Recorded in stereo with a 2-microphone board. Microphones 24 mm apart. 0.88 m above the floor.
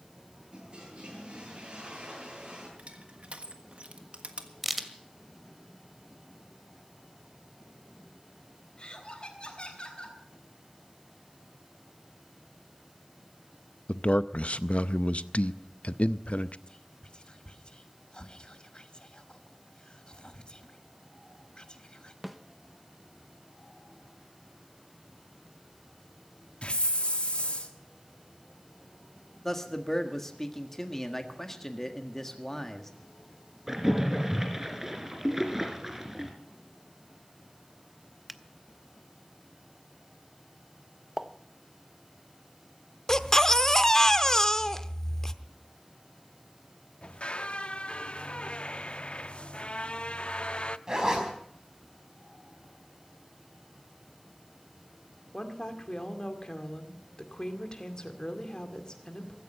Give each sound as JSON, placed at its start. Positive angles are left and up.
{"t": 0.5, "sound": "a toilet flushing", "side_deg": -50, "distance_m": 10.0}
{"t": 2.8, "sound": "crushing", "side_deg": -55, "distance_m": 1.4}
{"t": 4.6, "sound": "a crack", "side_deg": -5, "distance_m": 1.8}
{"t": 8.8, "sound": "laughter", "side_deg": 40, "distance_m": 3.5}
{"t": 13.9, "sound": "a man speaking", "side_deg": 60, "distance_m": 0.6}
{"t": 16.7, "sound": "whispering", "side_deg": 40, "distance_m": 1.4}
{"t": 22.2, "sound": "a snare drum", "side_deg": 0, "distance_m": 1.0}
{"t": 26.6, "sound": "a hiss", "side_deg": 55, "distance_m": 1.5}
{"t": 29.4, "sound": "a man speaking", "side_deg": 15, "distance_m": 1.6}
{"t": 33.7, "sound": "a splash", "side_deg": -15, "distance_m": 2.0}
{"t": 38.3, "sound": "a finger snap", "side_deg": 0, "distance_m": 0.7}
{"t": 41.2, "sound": "a pop", "side_deg": -15, "distance_m": 0.7}
{"t": 43.1, "sound": "a baby crying", "side_deg": 20, "distance_m": 0.7}
{"t": 47.0, "sound": "a squeak", "side_deg": 50, "distance_m": 0.5}
{"t": 50.9, "sound": "a zipper", "side_deg": -25, "distance_m": 4.5}
{"t": 55.3, "sound": "a woman speaking", "side_deg": 35, "distance_m": 2.0}